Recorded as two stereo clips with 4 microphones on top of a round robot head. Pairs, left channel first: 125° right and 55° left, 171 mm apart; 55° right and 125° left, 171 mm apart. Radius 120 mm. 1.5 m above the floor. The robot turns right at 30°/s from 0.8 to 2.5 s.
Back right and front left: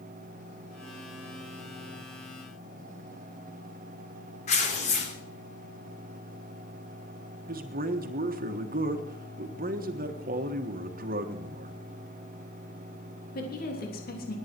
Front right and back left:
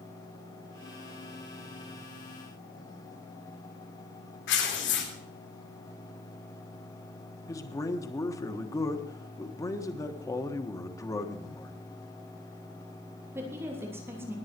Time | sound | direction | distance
4.5 | tearing paper | 75° right | 3 m
7.5 | a man speaking | 15° left | 1.4 m
13.3 | a woman speaking | 160° right | 3 m